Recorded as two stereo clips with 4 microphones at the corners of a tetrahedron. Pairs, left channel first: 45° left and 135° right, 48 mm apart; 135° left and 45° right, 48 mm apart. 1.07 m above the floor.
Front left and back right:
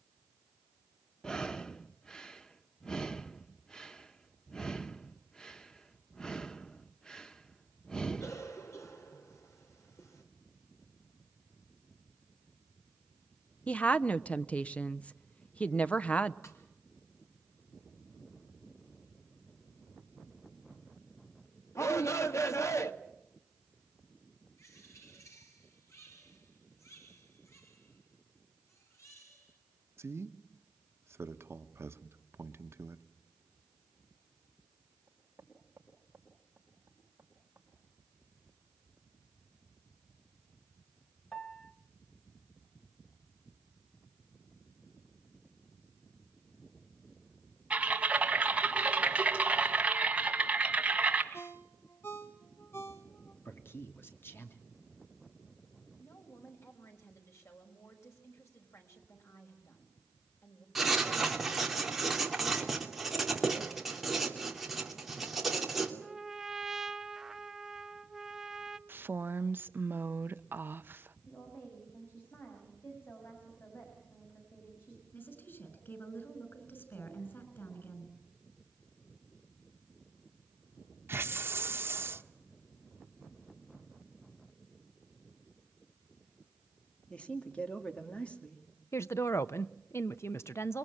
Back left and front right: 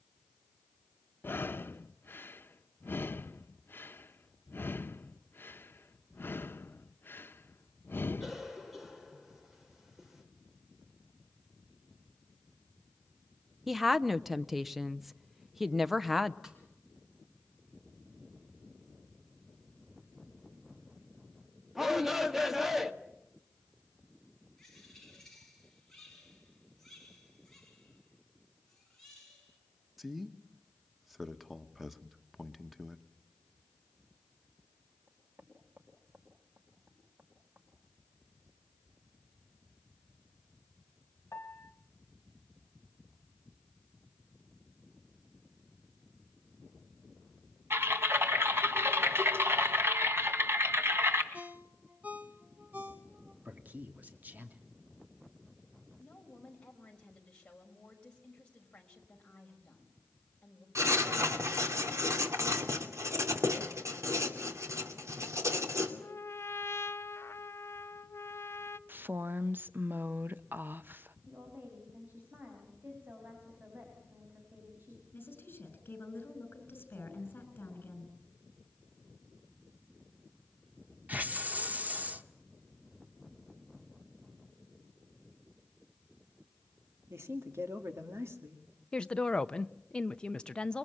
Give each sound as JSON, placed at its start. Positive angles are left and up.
{"t": 1.2, "sound": "breathing", "azimuth_deg": 115, "distance_m": 0.7}
{"t": 8.2, "sound": "a cough", "azimuth_deg": 40, "distance_m": 4.0}
{"t": 13.7, "sound": "a woman speaking", "azimuth_deg": 35, "distance_m": 0.7}
{"t": 16.4, "sound": "a snare drum", "azimuth_deg": 30, "distance_m": 3.0}
{"t": 21.8, "sound": "a shout", "azimuth_deg": 40, "distance_m": 1.7}
{"t": 24.6, "sound": "a bird", "azimuth_deg": 55, "distance_m": 4.5}
{"t": 30.0, "sound": "a man speaking", "azimuth_deg": -135, "distance_m": 1.2}
{"t": 35.1, "sound": "knocking", "azimuth_deg": -95, "distance_m": 5.5}
{"t": 41.3, "sound": "a piano", "azimuth_deg": 110, "distance_m": 1.8}
{"t": 47.7, "sound": "typing on a keyboard", "azimuth_deg": -75, "distance_m": 1.9}
{"t": 51.3, "sound": "a ringtone", "azimuth_deg": 10, "distance_m": 2.5}
{"t": 53.5, "sound": "a man speaking", "azimuth_deg": 10, "distance_m": 2.5}
{"t": 56.0, "sound": "a woman speaking", "azimuth_deg": 65, "distance_m": 5.0}
{"t": 60.8, "sound": "writing", "azimuth_deg": -50, "distance_m": 2.5}
{"t": 66.0, "sound": "a trumpet", "azimuth_deg": 145, "distance_m": 0.6}
{"t": 68.9, "sound": "a woman speaking", "azimuth_deg": -90, "distance_m": 0.7}
{"t": 71.3, "sound": "a woman speaking", "azimuth_deg": 5, "distance_m": 6.0}
{"t": 75.1, "sound": "a woman speaking", "azimuth_deg": 85, "distance_m": 6.0}
{"t": 81.1, "sound": "a hiss", "azimuth_deg": -100, "distance_m": 1.3}
{"t": 87.1, "sound": "a man speaking", "azimuth_deg": -20, "distance_m": 2.5}
{"t": 88.9, "sound": "a woman speaking", "azimuth_deg": 65, "distance_m": 0.8}